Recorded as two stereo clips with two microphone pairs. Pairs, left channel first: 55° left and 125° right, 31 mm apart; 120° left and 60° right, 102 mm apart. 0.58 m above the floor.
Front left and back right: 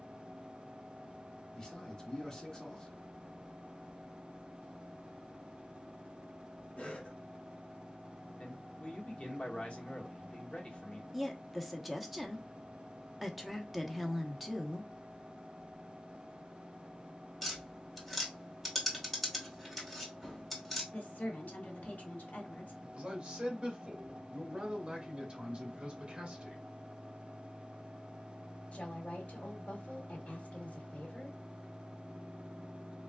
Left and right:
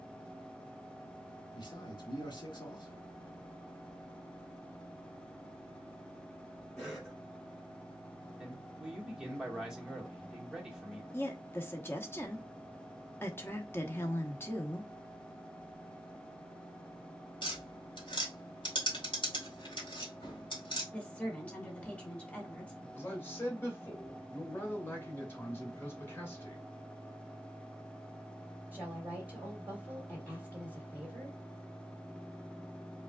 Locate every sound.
1.6 s a man speaking: 115° left, 1.8 m
6.8 s a cough: 40° left, 1.8 m
8.4 s a man speaking: 25° left, 1.5 m
11.1 s a woman speaking: 150° left, 0.9 m
17.4 s tapping: 145° left, 2.0 m
20.9 s a woman speaking: 45° left, 2 m
23.0 s a man speaking: 175° right, 2 m
28.7 s a woman speaking: 20° left, 2 m